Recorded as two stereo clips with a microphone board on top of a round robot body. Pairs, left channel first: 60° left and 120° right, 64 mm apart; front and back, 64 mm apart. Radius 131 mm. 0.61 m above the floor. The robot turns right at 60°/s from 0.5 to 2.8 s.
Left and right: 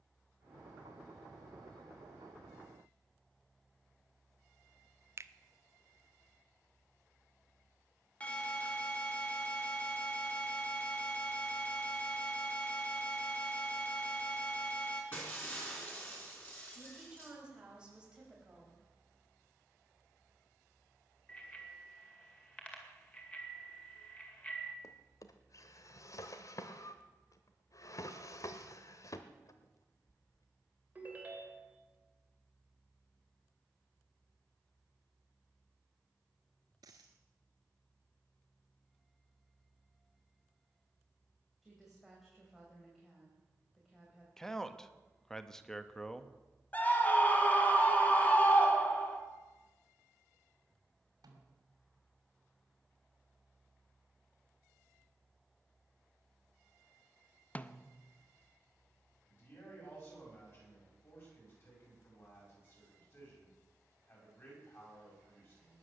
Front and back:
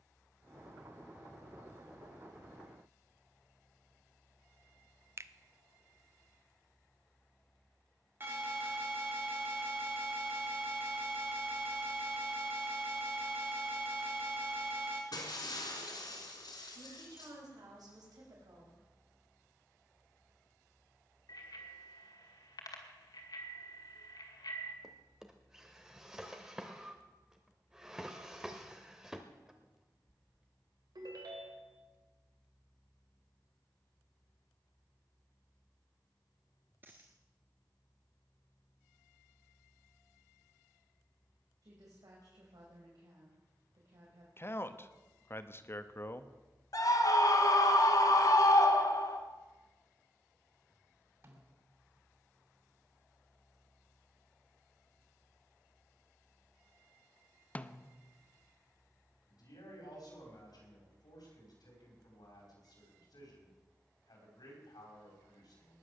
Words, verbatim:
Lucky Charms' house was typical. She dispatched her father in a cab. The cab had... Count! Cried the Scarecrow. Dieri also imagined that the foreskins taken from lads of circumcision have a great power of producing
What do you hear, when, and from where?
5.2 s a finger snap: 150° right, 0.7 m
8.2 s an alarm: 125° left, 3 m
15.1 s breaking glass: 5° right, 3.5 m
16.8 s a woman speaking: 165° left, 4.5 m
21.3 s a bicycle bell: 10° right, 2 m
24.8 s a drawer: 95° left, 0.7 m
30.9 s a ringtone: 175° left, 2.5 m
36.8 s a dropped coin: 130° right, 0.6 m
41.6 s a woman speaking: 150° left, 3 m
44.4 s a man speaking: 20° right, 1.1 m
46.7 s a scream: straight ahead, 2.5 m
51.2 s a snare drum: 135° right, 2.5 m
57.5 s a snare drum: 30° left, 0.8 m
59.3 s a man speaking: 5° left, 6 m